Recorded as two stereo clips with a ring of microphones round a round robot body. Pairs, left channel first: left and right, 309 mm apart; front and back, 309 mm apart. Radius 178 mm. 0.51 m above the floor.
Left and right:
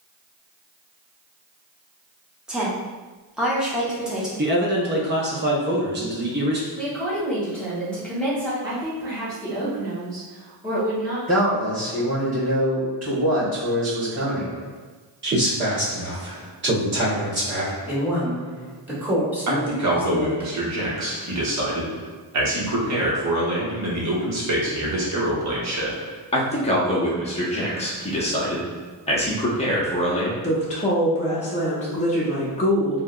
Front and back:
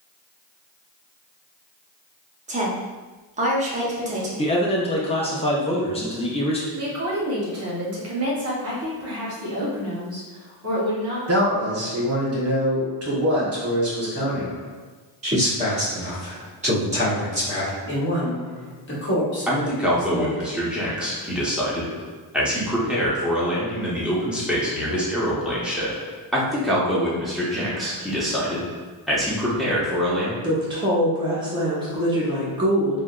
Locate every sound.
2.5 s a woman speaking: 175° right, 0.8 m
4.4 s a man speaking: 60° right, 0.7 m
6.8 s a woman speaking: 175° left, 0.9 m
8.6 s a woman speaking: 165° right, 1.6 m
11.3 s a man speaking: 150° right, 1.8 m
15.2 s a man speaking: 120° right, 1.7 m
17.8 s a man speaking: 10° right, 1.5 m
19.5 s a man speaking: 95° right, 1.1 m
26.3 s a man speaking: 90° left, 0.7 m
30.4 s a woman speaking: 125° left, 0.6 m